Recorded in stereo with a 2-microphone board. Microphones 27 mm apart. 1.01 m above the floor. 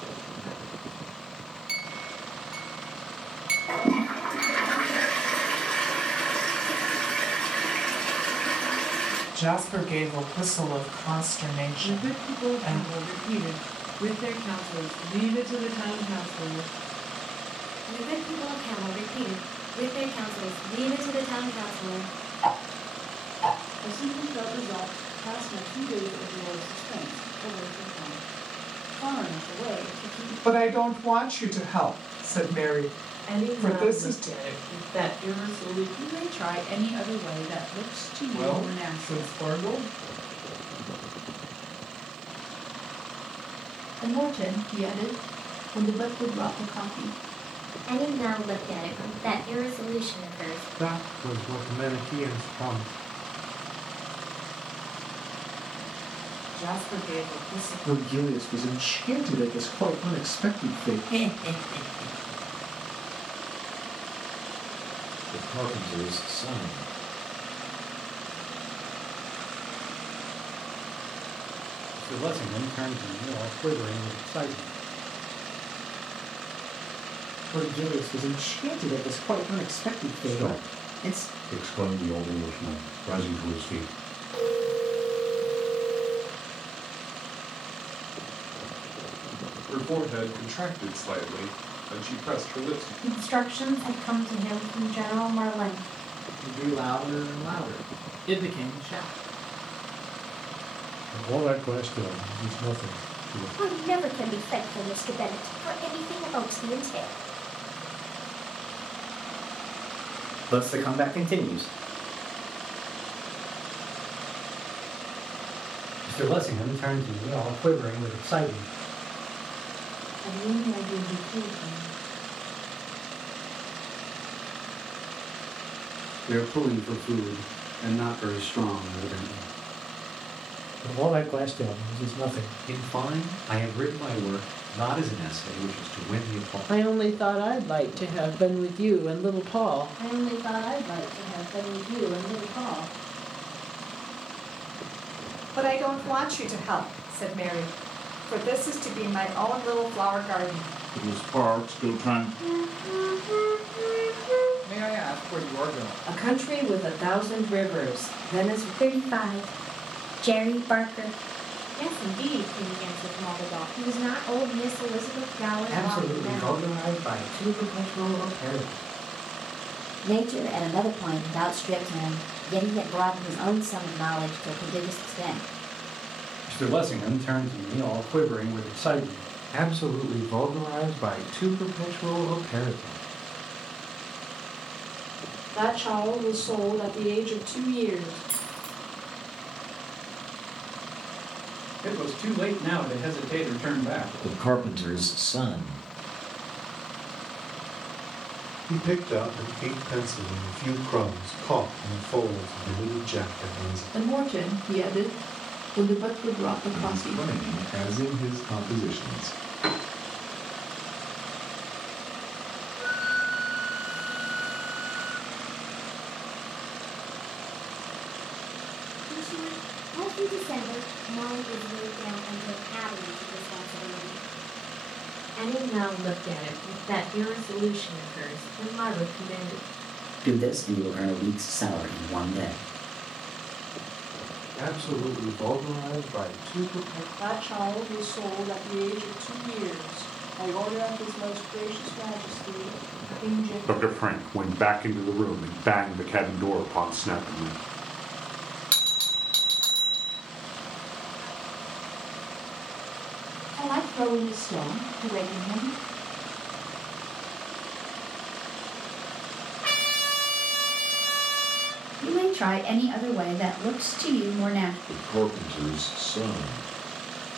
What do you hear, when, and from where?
1.7 s a clink: 45° right (ahead or behind), 0.6 m
3.7 s a toilet flushing: 45° left (ahead or behind), 0.7 m
9.3 s a woman speaking: 10° left (ahead or behind), 1.6 m
11.8 s a woman speaking: 10° right (ahead or behind), 1.0 m
17.9 s a woman speaking: centre (ahead or behind), 1.0 m
22.4 s ticking: 40° left (ahead or behind), 0.5 m
23.8 s a woman speaking: 50° left (ahead or behind), 1.3 m
30.4 s a woman speaking: 60° left (ahead or behind), 1.1 m
33.3 s a woman speaking: 50° right (ahead or behind), 1.3 m
36.0 s a woman speaking: 10° left (ahead or behind), 0.8 m
38.3 s a man speaking: 60° left (ahead or behind), 1.5 m
44.0 s a woman speaking: 55° left (ahead or behind), 1.6 m
47.9 s a woman speaking: 40° right (ahead or behind), 1.1 m
50.8 s a man speaking: 40° right (ahead or behind), 0.5 m
56.5 s a woman speaking: 75° left (ahead or behind), 0.8 m
57.9 s a man speaking: 5° right (ahead or behind), 1.6 m
61.1 s laughter: 15° left (ahead or behind), 0.7 m
65.3 s a man speaking: 25° right (ahead or behind), 0.6 m
72.0 s a man speaking: 35° right (ahead or behind), 0.5 m
77.5 s a man speaking: 5° left (ahead or behind), 0.7 m
80.2 s a man speaking: 10° left (ahead or behind), 0.8 m
84.3 s a phone ringing: 10° left (ahead or behind), 1.0 m
89.7 s a man speaking: 20° right (ahead or behind), 1.3 m
93.0 s a woman speaking: 10° left (ahead or behind), 1.7 m
96.4 s a man speaking: 15° left (ahead or behind), 1.8 m
101.1 s a man speaking: 25° right (ahead or behind), 0.5 m
103.6 s a woman speaking: 55° left (ahead or behind), 0.7 m
110.5 s a man speaking: 65° right (ahead or behind), 0.9 m
116.1 s a man speaking: 45° right (ahead or behind), 1.5 m
120.2 s a woman speaking: 50° left (ahead or behind), 0.9 m
126.3 s a man speaking: 20° left (ahead or behind), 1.3 m
130.8 s a man speaking: 45° left (ahead or behind), 0.6 m
132.7 s a man speaking: 20° right (ahead or behind), 0.7 m
136.7 s a woman speaking: 10° left (ahead or behind), 0.5 m
140.0 s a woman speaking: 30° left (ahead or behind), 1.2 m
145.6 s a woman speaking: 40° right (ahead or behind), 0.8 m
150.9 s a man speaking: 5° right (ahead or behind), 1.6 m
152.4 s a flute: 30° right (ahead or behind), 0.5 m
154.7 s a man speaking: 70° left (ahead or behind), 0.6 m
156.1 s a woman speaking: 20° left (ahead or behind), 1.0 m
158.8 s a woman speaking: 15° left (ahead or behind), 0.7 m
161.8 s a woman speaking: 75° left (ahead or behind), 0.9 m
163.8 s a woman speaking: 10° left (ahead or behind), 1.8 m
165.7 s a man speaking: 45° right (ahead or behind), 1.3 m
170.0 s a woman speaking: 10° left (ahead or behind), 0.9 m
176.5 s a man speaking: 20° left (ahead or behind), 1.4 m
179.5 s a man speaking: 35° left (ahead or behind), 0.6 m
185.6 s a woman speaking: 35° right (ahead or behind), 1.3 m
188.3 s keys jangling: 80° left, 0.7 m
191.8 s a man speaking: 5° left (ahead or behind), 1.4 m
194.2 s a man speaking: 35° left (ahead or behind), 0.7 m
198.7 s a man speaking: centre (ahead or behind), 1.4 m
203.9 s a woman speaking: 25° right (ahead or behind), 0.9 m
206.7 s a man speaking: 45° left (ahead or behind), 0.8 m
209.6 s a piano: 15° right (ahead or behind), 0.8 m
212.8 s a flute: 5° right (ahead or behind), 0.8 m
219.1 s a woman speaking: centre (ahead or behind), 0.8 m
225.4 s a woman speaking: 35° left (ahead or behind), 1.0 m
230.2 s a man speaking: 5° left (ahead or behind), 1.1 m
234.6 s a man speaking: 10° right (ahead or behind), 1.3 m
237.2 s a woman speaking: 45° right (ahead or behind), 0.8 m
243.7 s a man speaking: 60° right (ahead or behind), 0.7 m
248.7 s a bell: 55° left (ahead or behind), 1.0 m
253.5 s a woman speaking: 50° right (ahead or behind), 1.5 m
259.6 s a trumpet: 65° left (ahead or behind), 0.8 m
262.0 s a woman speaking: 80° right, 0.8 m
264.9 s a man speaking: 40° left (ahead or behind), 0.9 m